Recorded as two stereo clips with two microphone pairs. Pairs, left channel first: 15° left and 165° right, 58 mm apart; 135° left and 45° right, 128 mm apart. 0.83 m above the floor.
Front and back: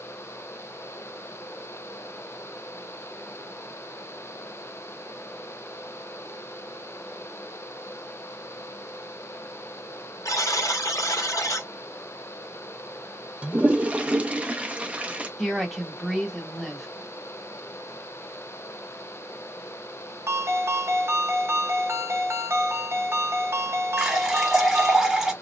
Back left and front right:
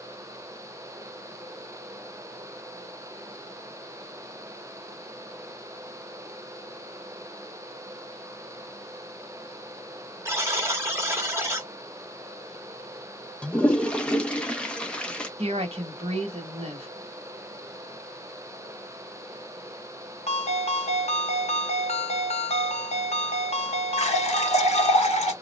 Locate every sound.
10.2 s a buzzer: 25° left, 0.7 m
13.4 s a toilet flushing: 165° right, 0.5 m
15.4 s a woman speaking: 70° right, 1.0 m
20.3 s a ringtone: 160° left, 0.6 m
24.0 s a running tap: 115° left, 0.9 m